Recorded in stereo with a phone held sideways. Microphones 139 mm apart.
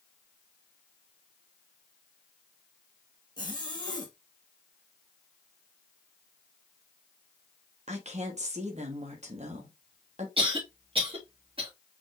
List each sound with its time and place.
3.4 s a zipper: 30° left (ahead or behind), 1.5 m
7.9 s a woman speaking: 55° right (ahead or behind), 1.3 m
10.4 s a cough: 40° right (ahead or behind), 2 m